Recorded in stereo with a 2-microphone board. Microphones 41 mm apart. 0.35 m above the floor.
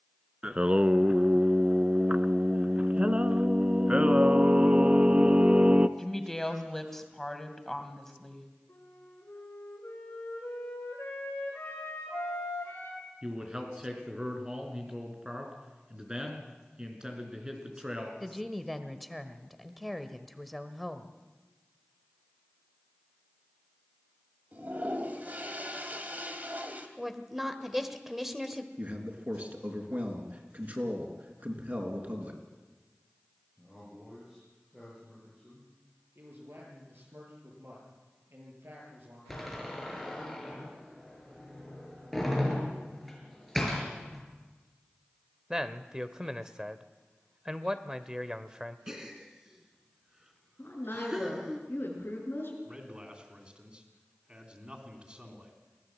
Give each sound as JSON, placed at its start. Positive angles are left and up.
{"t": 0.4, "sound": "singing", "side_deg": -30, "distance_m": 0.7}
{"t": 6.0, "sound": "a woman speaking", "side_deg": 5, "distance_m": 2.0}
{"t": 8.7, "sound": "a flute", "side_deg": 75, "distance_m": 8.0}
{"t": 13.2, "sound": "a man speaking", "side_deg": -15, "distance_m": 3.5}
{"t": 18.2, "sound": "a woman speaking", "side_deg": 5, "distance_m": 1.1}
{"t": 24.5, "sound": "a toilet flushing", "side_deg": -45, "distance_m": 1.8}
{"t": 27.0, "sound": "a woman speaking", "side_deg": -5, "distance_m": 1.4}
{"t": 28.8, "sound": "a man speaking", "side_deg": -45, "distance_m": 3.5}
{"t": 33.6, "sound": "a man speaking", "side_deg": -15, "distance_m": 8.0}
{"t": 36.1, "sound": "a man speaking", "side_deg": -70, "distance_m": 7.0}
{"t": 39.3, "sound": "a door slam", "side_deg": 5, "distance_m": 5.0}
{"t": 45.5, "sound": "a man speaking", "side_deg": -15, "distance_m": 0.9}
{"t": 48.9, "sound": "a gasp", "side_deg": -10, "distance_m": 2.5}
{"t": 50.6, "sound": "a woman speaking", "side_deg": 70, "distance_m": 5.5}
{"t": 52.6, "sound": "a man speaking", "side_deg": -30, "distance_m": 3.5}